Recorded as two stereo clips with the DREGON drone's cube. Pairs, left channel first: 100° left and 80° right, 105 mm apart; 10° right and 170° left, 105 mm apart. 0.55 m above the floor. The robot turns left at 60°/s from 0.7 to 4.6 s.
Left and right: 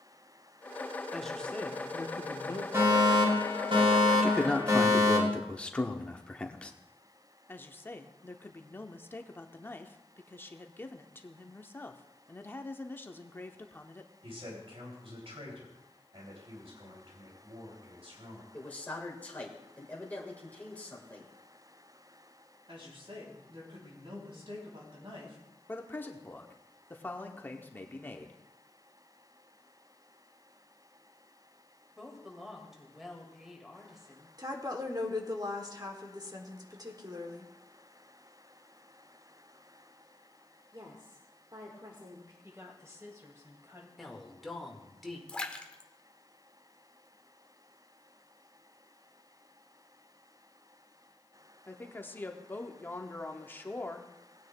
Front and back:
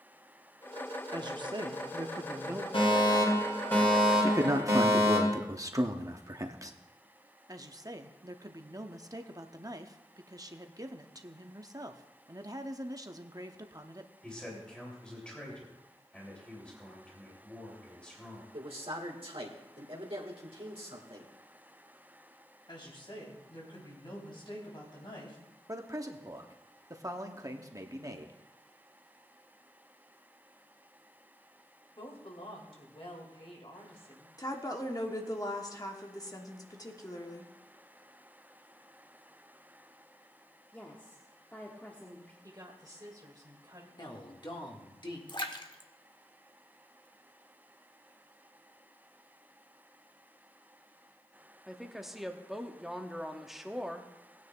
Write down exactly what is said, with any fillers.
As you say, there could be no... She could not find a word that was strong enough, perhaps. As you say, there could be no mistake about the knife, because she had given it to him herself, and it had his initials engraved upon it. He said the Count was a traitor, and that he was going to make war against Rome. It was soldered tight, and evidently contained something. As you say, there could be no mistake about the knife. For the present book, the following claims may be made. Both belong to well-paid artisans. Tad Butler noted the last half of the sentence particularly. Yes, by pressing. He got the scissors and cut it. L, Dong, D. I think I see a boat yonder on the shore.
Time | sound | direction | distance
1.1 | a woman speaking | 170° right | 0.8 m
2.7 | a fire alarm | 20° right | 3.5 m
4.2 | a man speaking | 170° right | 0.8 m
7.5 | a woman speaking | 150° left | 0.7 m
14.2 | a man speaking | 90° right | 3 m
18.5 | a man speaking | 170° left | 2.0 m
22.7 | a woman speaking | 50° right | 4 m
25.7 | a man speaking | 150° left | 1.0 m
32.0 | a woman speaking | 5° left | 2.5 m
34.4 | a woman speaking | 50° right | 1.3 m
40.7 | a woman speaking | 80° right | 1.3 m
42.4 | a woman speaking | 140° right | 2.5 m
44.0 | a man speaking | 10° left | 1.9 m
45.3 | a splash | 20° left | 0.9 m
51.7 | a woman speaking | 85° left | 0.8 m